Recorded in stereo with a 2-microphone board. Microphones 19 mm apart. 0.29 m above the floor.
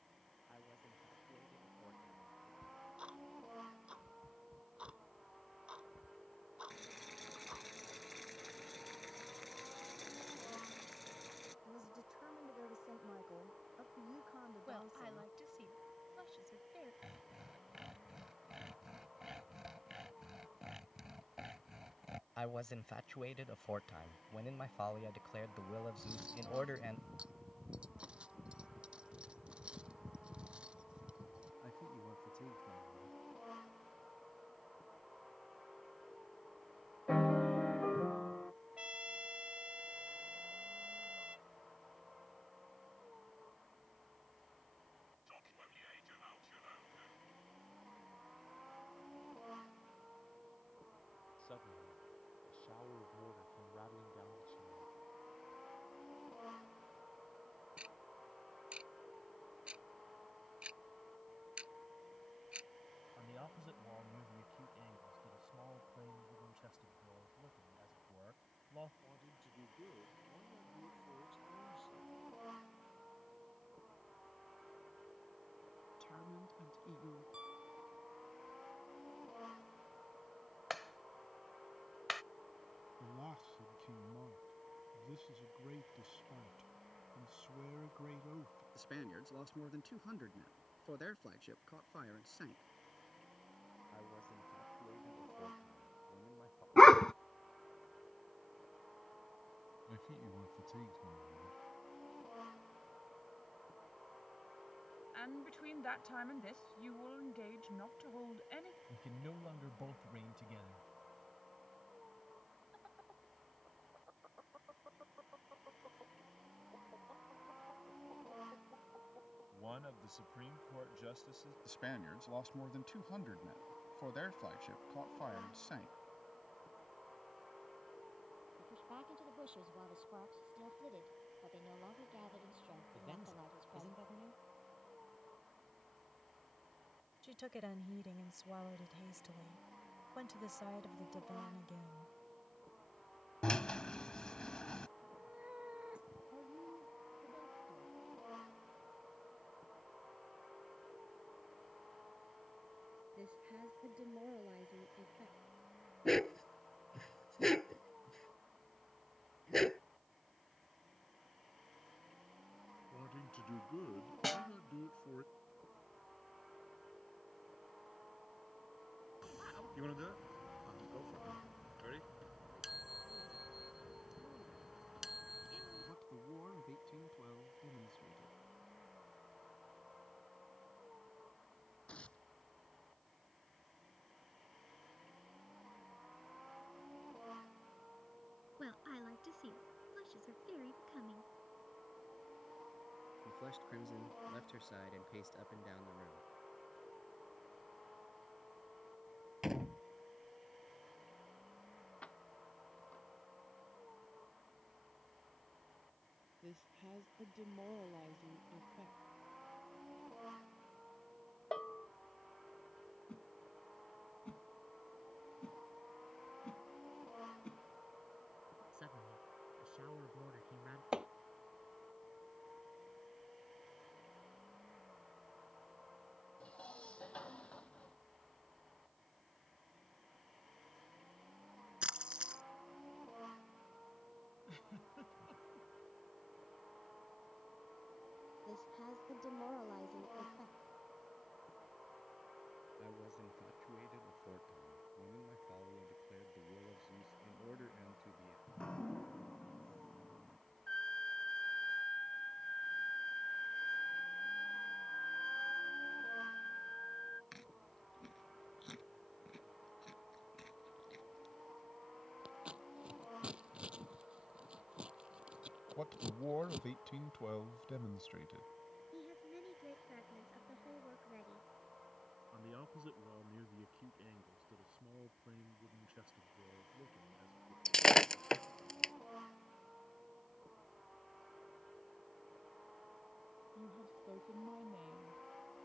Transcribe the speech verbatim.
I was infatuated for him. I was determined to go to Saint Michael, up the Yukon to Well, I Dawson. like to see that. Flushes are very... I was infatuated aforetime, when in my folly I declared the will of Zeus in order and... I think you were fatigued, my lord. Suddenly, a shower of mortar came rattling down the chimney. On the opposite wall near the acute angle stood a small, plain, wooden chest of drawers looking, as it were, lost. Wanting to do good, why not do it for its own sake? Determined and eager. Alas, said King Mark, this is a great despite, and swear a great oath. The Spaniards lost more than two hundred men, for their flagship caught fire and sank. I was infatuated aforetime, when in my folly... I think you were fatigued, my lord. And between that time and this, you will engage not to hold any... We can no longer both reign together. One of the Supreme Court justices... The Spaniards lost more than two hundred men, for their flagship caught fire and sank. They pushed back into the bushes while the sparks still flitted, but they no longer gathered in strength enough to light his presence. Isn't that her name? She took it unheeding and swallowed it hastily, went to the side of the divan again. Are you the doctor? This has a demoralizing effect. Wanting to do good, why not do it for it? You want to do it? Oh, go for it then. Ready? What the War of eighteen twelve demonstrated. Well, I like to see that. Flushes are very becoming. He flushed crimson, left her side, and paced up and down the room. This has a demoralizing effect. Suddenly, a shower of mortar came rattling. This has a demoralizing effect. I was infatuated aforetime, when in my folly I declared the will of Zeus in order and to the end. What the War of eighteen twelve demonstrated. He has many great fragments of the whole work ready. On the opposite wall near the acute angle stood a small, plain wooden chest of drawers looking, as it were. You have spoken my name.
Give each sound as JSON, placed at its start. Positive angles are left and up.
{"t": 0.5, "sound": "a man speaking", "side_deg": 50}
{"t": 2.6, "sound": "ticking", "side_deg": -65}
{"t": 6.7, "sound": "boiling", "side_deg": 0}
{"t": 11.7, "sound": "a woman speaking", "side_deg": -35}
{"t": 14.7, "sound": "a woman speaking", "side_deg": -20}
{"t": 17.0, "sound": "sawing", "side_deg": -25}
{"t": 22.4, "sound": "a man speaking", "side_deg": 25}
{"t": 26.0, "sound": "cutlery clinking", "side_deg": -65}
{"t": 31.6, "sound": "a man speaking", "side_deg": 50}
{"t": 37.1, "sound": "a piano", "side_deg": 25}
{"t": 38.8, "sound": "a trumpet", "side_deg": -80}
{"t": 45.3, "sound": "whispering", "side_deg": -25}
{"t": 51.4, "sound": "a man speaking", "side_deg": 75}
{"t": 57.8, "sound": "ticking", "side_deg": -70}
{"t": 63.2, "sound": "a man speaking", "side_deg": -40}
{"t": 69.0, "sound": "a man speaking", "side_deg": 5}
{"t": 76.0, "sound": "a woman speaking", "side_deg": 35}
{"t": 77.3, "sound": "a piano", "side_deg": -65}
{"t": 80.7, "sound": "a clap", "side_deg": 0}
{"t": 83.0, "sound": "a man speaking", "side_deg": -30}
{"t": 88.8, "sound": "a man speaking", "side_deg": 10}
{"t": 93.9, "sound": "a man speaking", "side_deg": 65}
{"t": 96.8, "sound": "a dog barking", "side_deg": 35}
{"t": 99.9, "sound": "a man speaking", "side_deg": 10}
{"t": 105.1, "sound": "a woman speaking", "side_deg": 45}
{"t": 108.9, "sound": "a man speaking", "side_deg": -30}
{"t": 112.7, "sound": "laughter", "side_deg": -40}
{"t": 119.5, "sound": "a man speaking", "side_deg": -25}
{"t": 121.7, "sound": "a man speaking", "side_deg": 30}
{"t": 128.6, "sound": "a woman speaking", "side_deg": -60}
{"t": 132.9, "sound": "a man speaking", "side_deg": -10}
{"t": 137.2, "sound": "a woman speaking", "side_deg": -5}
{"t": 143.4, "sound": "a drill", "side_deg": 50}
{"t": 145.0, "sound": "a cat meowing", "side_deg": -65}
{"t": 146.3, "sound": "a woman speaking", "side_deg": -55}
{"t": 153.2, "sound": "a woman speaking", "side_deg": -80}
{"t": 156.1, "sound": "a dog barking", "side_deg": 20}
{"t": 162.9, "sound": "a man speaking", "side_deg": 70}
{"t": 164.2, "sound": "a snare drum", "side_deg": 5}
{"t": 169.2, "sound": "a bicycle bell", "side_deg": -20}
{"t": 175.9, "sound": "a man speaking", "side_deg": 25}
{"t": 181.9, "sound": "tearing paper", "side_deg": 85}
{"t": 188.6, "sound": "a woman speaking", "side_deg": -15}
{"t": 193.2, "sound": "a man speaking", "side_deg": 10}
{"t": 199.4, "sound": "a door slam", "side_deg": -25}
{"t": 202.0, "sound": "keys jangling", "side_deg": 80}
{"t": 206.4, "sound": "a woman speaking", "side_deg": -25}
{"t": 211.5, "sound": "a bell", "side_deg": 40}
{"t": 213.1, "sound": "a whoosh", "side_deg": 60}
{"t": 218.7, "sound": "a man speaking", "side_deg": -50}
{"t": 220.9, "sound": "chopping", "side_deg": -45}
{"t": 226.4, "sound": "dishes clattering", "side_deg": 80}
{"t": 231.8, "sound": "a splash", "side_deg": -60}
{"t": 234.5, "sound": "a giggle", "side_deg": 15}
{"t": 238.5, "sound": "a woman speaking", "side_deg": 20}
{"t": 242.8, "sound": "a man speaking", "side_deg": -25}
{"t": 248.5, "sound": "dripping", "side_deg": 50}
{"t": 250.7, "sound": "a trumpet", "side_deg": 45}
{"t": 257.3, "sound": "chewing", "side_deg": 10}
{"t": 262.2, "sound": "scissors", "side_deg": -65}
{"t": 265.8, "sound": "a man speaking", "side_deg": 25}
{"t": 268.9, "sound": "a woman speaking", "side_deg": 0}
{"t": 272.3, "sound": "a man speaking", "side_deg": -60}
{"t": 277.6, "sound": "breaking glass", "side_deg": 35}
{"t": 283.6, "sound": "a woman speaking", "side_deg": -35}